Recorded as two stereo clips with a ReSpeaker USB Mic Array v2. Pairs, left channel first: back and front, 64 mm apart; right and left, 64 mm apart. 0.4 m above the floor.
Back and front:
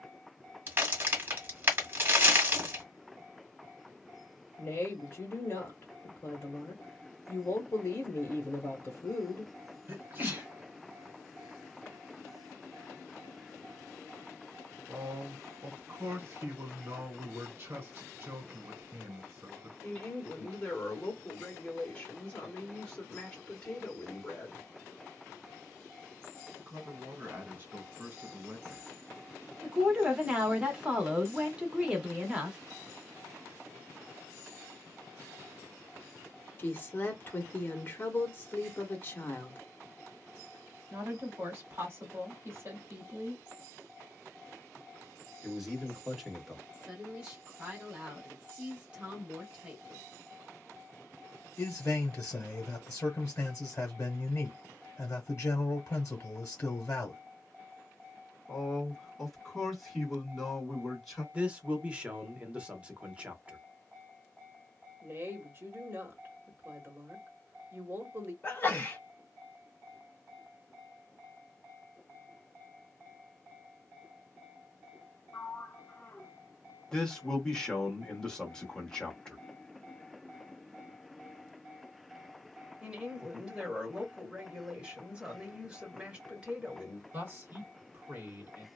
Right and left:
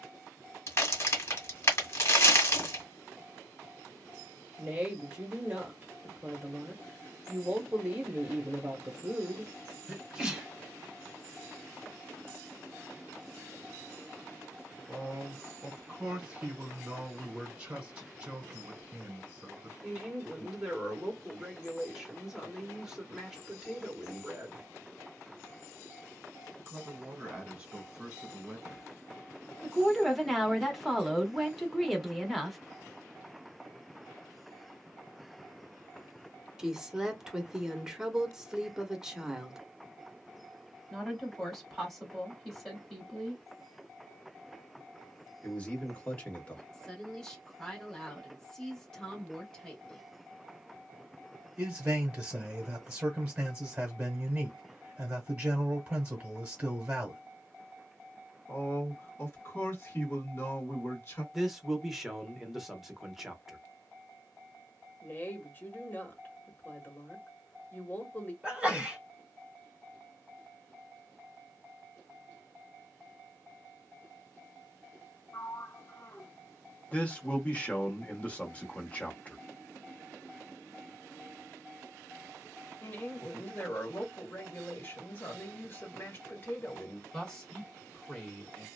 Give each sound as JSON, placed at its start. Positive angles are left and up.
{"t": 0.7, "sound": "a crack", "azimuth_deg": -50, "distance_m": 1.3}
{"t": 4.6, "sound": "a woman speaking", "azimuth_deg": 145, "distance_m": 1.0}
{"t": 9.9, "sound": "a sneeze", "azimuth_deg": 20, "distance_m": 1.6}
{"t": 14.9, "sound": "a man speaking", "azimuth_deg": 35, "distance_m": 1.5}
{"t": 19.8, "sound": "a woman speaking", "azimuth_deg": 155, "distance_m": 1.1}
{"t": 26.6, "sound": "a man speaking", "azimuth_deg": 30, "distance_m": 1.7}
{"t": 29.6, "sound": "a woman speaking", "azimuth_deg": 5, "distance_m": 0.9}
{"t": 36.6, "sound": "a woman speaking", "azimuth_deg": 165, "distance_m": 0.9}
{"t": 40.9, "sound": "a woman speaking", "azimuth_deg": -5, "distance_m": 1.6}
{"t": 45.4, "sound": "a man speaking", "azimuth_deg": -75, "distance_m": 1.2}
{"t": 46.7, "sound": "a woman speaking", "azimuth_deg": -30, "distance_m": 1.0}
{"t": 51.6, "sound": "a man speaking", "azimuth_deg": 145, "distance_m": 1.1}
{"t": 58.5, "sound": "a man speaking", "azimuth_deg": -95, "distance_m": 1.7}
{"t": 61.3, "sound": "a man speaking", "azimuth_deg": 15, "distance_m": 0.8}
{"t": 65.0, "sound": "a woman speaking", "azimuth_deg": -40, "distance_m": 1.1}
{"t": 68.4, "sound": "a sneeze", "azimuth_deg": 145, "distance_m": 1.7}
{"t": 75.3, "sound": "a sliding door", "azimuth_deg": -130, "distance_m": 1.7}
{"t": 76.9, "sound": "a man speaking", "azimuth_deg": -120, "distance_m": 1.0}
{"t": 82.8, "sound": "a woman speaking", "azimuth_deg": -60, "distance_m": 1.4}
{"t": 87.1, "sound": "a man speaking", "azimuth_deg": -20, "distance_m": 1.7}